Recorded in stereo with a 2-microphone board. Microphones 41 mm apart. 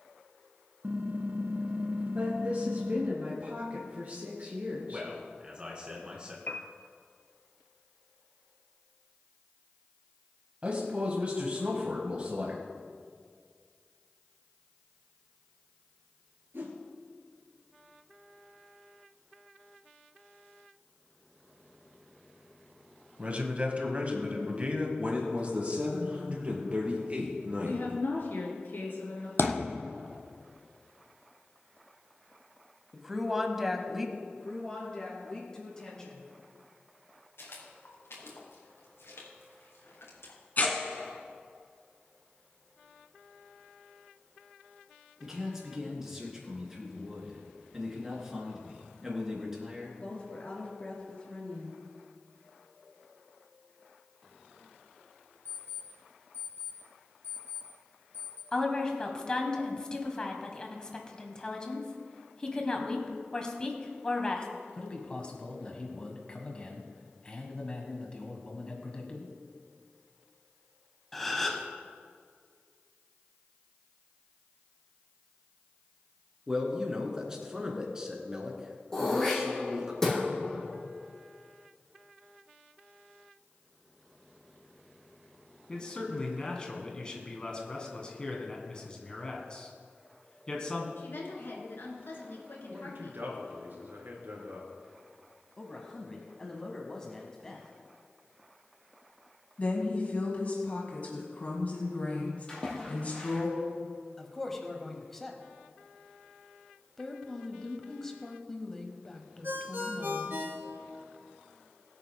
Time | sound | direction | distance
0.8 | typing on a keyboard | 50° right (ahead or behind) | 0.5 m
2.1 | a woman speaking | 45° right (ahead or behind) | 3 m
4.9 | a man speaking | 25° right (ahead or behind) | 2.5 m
6.5 | a piano | 55° left (ahead or behind) | 1.0 m
10.6 | a man speaking | 30° right (ahead or behind) | 1.8 m
16.5 | a whoosh | 65° right (ahead or behind) | 3 m
23.2 | a man speaking | 35° right (ahead or behind) | 1.9 m
25.0 | a man speaking | 35° right (ahead or behind) | 4 m
27.6 | a woman speaking | 65° left (ahead or behind) | 3 m
29.4 | a thud | 85° left | 1.3 m
32.9 | a woman speaking | 5° right (ahead or behind) | 1.3 m
34.3 | a woman speaking | 15° left (ahead or behind) | 5.5 m
37.4 | footsteps | 70° left (ahead or behind) | 4 m
40.6 | tearing paper | 45° left (ahead or behind) | 2.5 m
45.2 | a man speaking | 15° right (ahead or behind) | 3.5 m
50.0 | a woman speaking | 30° left (ahead or behind) | 4.5 m
55.5 | an alarm clock | 55° left (ahead or behind) | 5 m
58.5 | a woman speaking | 20° left (ahead or behind) | 1.7 m
64.7 | a man speaking | 25° left (ahead or behind) | 1.8 m
71.1 | a gasp | 5° left (ahead or behind) | 1.2 m
76.5 | a man speaking | 15° right (ahead or behind) | 2.5 m
78.9 | throat clearing | 15° left (ahead or behind) | 5.5 m
85.7 | a man speaking | 25° left (ahead or behind) | 2 m
91.0 | a woman speaking | 70° left (ahead or behind) | 3 m
92.7 | a man speaking | 65° right (ahead or behind) | 3 m
95.6 | a man speaking | 20° left (ahead or behind) | 1.3 m
99.6 | a woman speaking | 40° left (ahead or behind) | 2 m
102.5 | a splash | 25° left (ahead or behind) | 3.5 m
104.2 | a man speaking | 10° left (ahead or behind) | 1.3 m
107.0 | a woman speaking | 10° left (ahead or behind) | 1.3 m
109.4 | a ringtone | 55° right (ahead or behind) | 1.7 m